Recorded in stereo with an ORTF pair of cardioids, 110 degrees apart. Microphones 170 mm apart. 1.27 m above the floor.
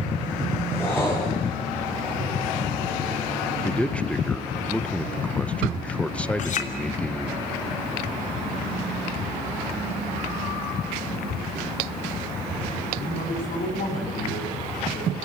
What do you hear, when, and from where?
0.7 s a whoosh: 15° left, 7 m
3.6 s a man speaking: 10° left, 1.0 m
6.4 s a clink: 55° left, 3 m
13.0 s a man speaking: 60° left, 9.5 m